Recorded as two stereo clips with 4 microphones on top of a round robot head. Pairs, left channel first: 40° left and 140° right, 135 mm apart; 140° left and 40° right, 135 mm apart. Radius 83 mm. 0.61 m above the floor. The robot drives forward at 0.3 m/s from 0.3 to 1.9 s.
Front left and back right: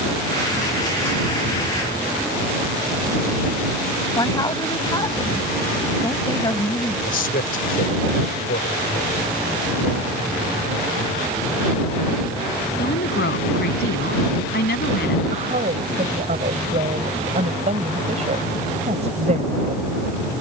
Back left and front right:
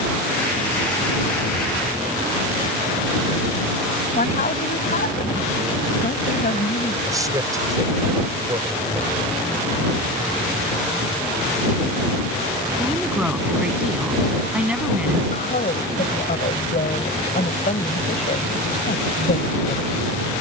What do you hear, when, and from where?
4.2 s a woman speaking: 100° left
7.1 s a man speaking: 25° left
12.8 s a woman speaking: 45° left
15.3 s a woman speaking: straight behind